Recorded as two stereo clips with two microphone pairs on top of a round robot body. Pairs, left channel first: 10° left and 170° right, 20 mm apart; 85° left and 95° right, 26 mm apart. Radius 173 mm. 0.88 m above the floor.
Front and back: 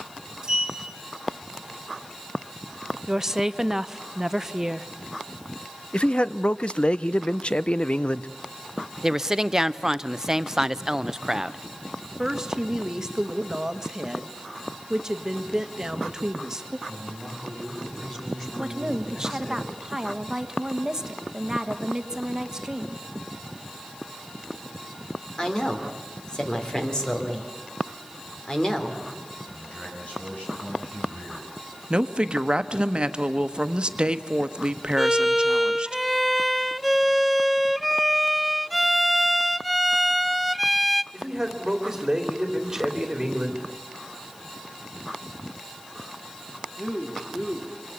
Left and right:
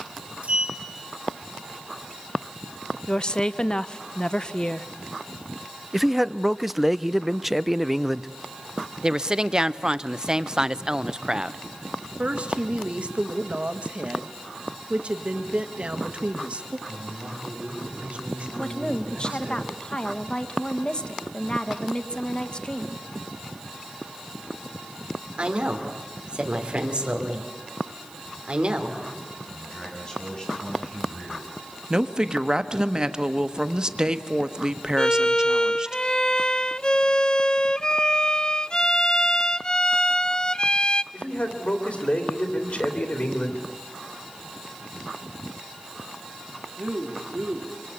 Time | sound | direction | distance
0.4 | a sliding door | 115° right | 2.5 m
3.1 | a woman speaking | 140° left | 0.8 m
5.9 | a man speaking | 15° right | 0.7 m
9.0 | a woman speaking | 130° right | 0.9 m
12.2 | a woman speaking | 115° right | 1.7 m
16.9 | a man speaking | 70° right | 5.5 m
18.6 | a woman speaking | 140° left | 1.4 m
25.4 | a woman speaking | 50° right | 2.5 m
29.5 | a man speaking | 30° left | 6.5 m
31.9 | a woman speaking | 145° right | 1.4 m
35.0 | a violin | 125° left | 0.6 m
41.1 | a man speaking | 120° left | 3 m
46.8 | a woman speaking | 50° right | 3 m